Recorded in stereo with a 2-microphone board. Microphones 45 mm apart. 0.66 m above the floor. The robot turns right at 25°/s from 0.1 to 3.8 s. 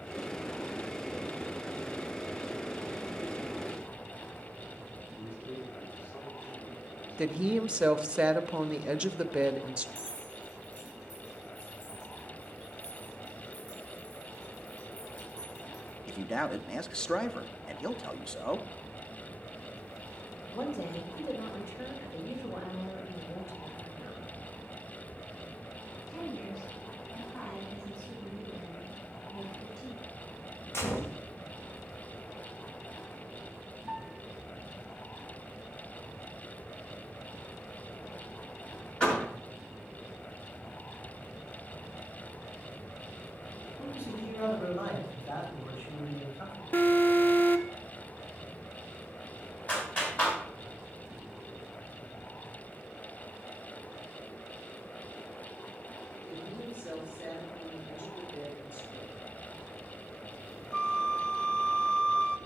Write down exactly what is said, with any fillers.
Then he himself sat upon the edge of the bed and If you doubt it, ask Stryver, and he'll tell you so. One day, he did not return at the usual hour in the morning. Ten years, and five as a superintendent, and fifteen. What was the hero of her life? That was she was in trouble.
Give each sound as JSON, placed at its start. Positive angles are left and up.
{"t": 5.2, "sound": "a man speaking", "side_deg": 50, "distance_m": 7.0}
{"t": 7.2, "sound": "a woman speaking", "side_deg": -25, "distance_m": 0.7}
{"t": 9.9, "sound": "keys jangling", "side_deg": 30, "distance_m": 8.5}
{"t": 16.1, "sound": "a man speaking", "side_deg": 15, "distance_m": 0.7}
{"t": 20.5, "sound": "a woman speaking", "side_deg": 75, "distance_m": 3.0}
{"t": 26.1, "sound": "a woman speaking", "side_deg": 30, "distance_m": 8.5}
{"t": 30.7, "sound": "a gunshot", "side_deg": 75, "distance_m": 2.0}
{"t": 33.9, "sound": "a piano", "side_deg": -10, "distance_m": 4.0}
{"t": 39.0, "sound": "a door slam", "side_deg": 20, "distance_m": 5.0}
{"t": 43.8, "sound": "a man speaking", "side_deg": 60, "distance_m": 7.5}
{"t": 46.7, "sound": "an alarm", "side_deg": 40, "distance_m": 0.7}
{"t": 49.7, "sound": "a clap", "side_deg": 35, "distance_m": 5.0}
{"t": 56.2, "sound": "a woman speaking", "side_deg": 50, "distance_m": 8.0}
{"t": 60.7, "sound": "a flute", "side_deg": 20, "distance_m": 0.9}